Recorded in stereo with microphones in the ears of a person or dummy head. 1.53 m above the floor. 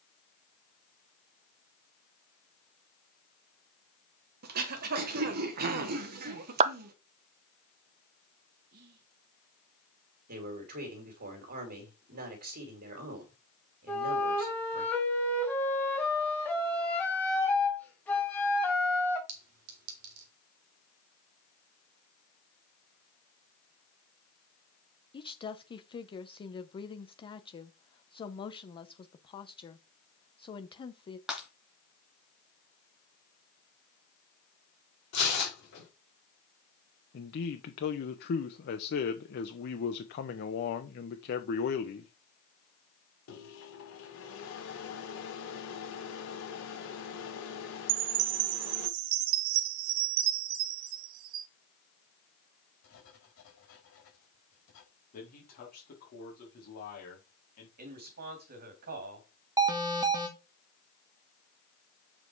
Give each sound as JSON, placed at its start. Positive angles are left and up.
{"t": 4.4, "sound": "throat clearing", "side_deg": -55, "distance_m": 1.3}
{"t": 6.6, "sound": "a clap", "side_deg": -35, "distance_m": 0.8}
{"t": 8.7, "sound": "whispering", "side_deg": -55, "distance_m": 1.1}
{"t": 10.3, "sound": "a man speaking", "side_deg": -55, "distance_m": 3.0}
{"t": 13.9, "sound": "a flute", "side_deg": 10, "distance_m": 1.9}
{"t": 19.3, "sound": "a clink", "side_deg": -65, "distance_m": 2.0}
{"t": 25.1, "sound": "a woman speaking", "side_deg": 30, "distance_m": 1.1}
{"t": 31.3, "sound": "breaking glass", "side_deg": 0, "distance_m": 3.5}
{"t": 35.1, "sound": "tearing paper", "side_deg": 75, "distance_m": 5.0}
{"t": 37.1, "sound": "a man speaking", "side_deg": 55, "distance_m": 1.1}
{"t": 43.3, "sound": "a microwave", "side_deg": 85, "distance_m": 1.8}
{"t": 47.9, "sound": "a chime", "side_deg": -75, "distance_m": 0.8}
{"t": 52.8, "sound": "writing", "side_deg": 75, "distance_m": 4.5}
{"t": 55.1, "sound": "a man speaking", "side_deg": 55, "distance_m": 3.5}
{"t": 57.8, "sound": "a man speaking", "side_deg": -55, "distance_m": 3.0}
{"t": 59.6, "sound": "an alarm", "side_deg": -15, "distance_m": 1.4}